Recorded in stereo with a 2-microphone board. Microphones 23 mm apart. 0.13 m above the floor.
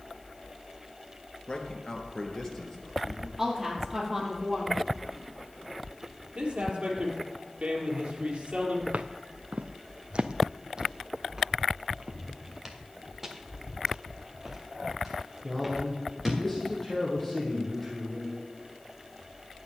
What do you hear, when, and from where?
1.5 s a man speaking: 40° left (ahead or behind), 2 m; by 3.3 s 10° left (ahead or behind), 3.5 m
3.4 s a woman speaking: 20° right (ahead or behind), 3.5 m
6.3 s a man speaking: 55° right (ahead or behind), 4 m
8.9 s footsteps: 75° right (ahead or behind), 0.7 m; by 16.4 s 10° right (ahead or behind), 4 m
15.4 s a man speaking: 10° left (ahead or behind), 4 m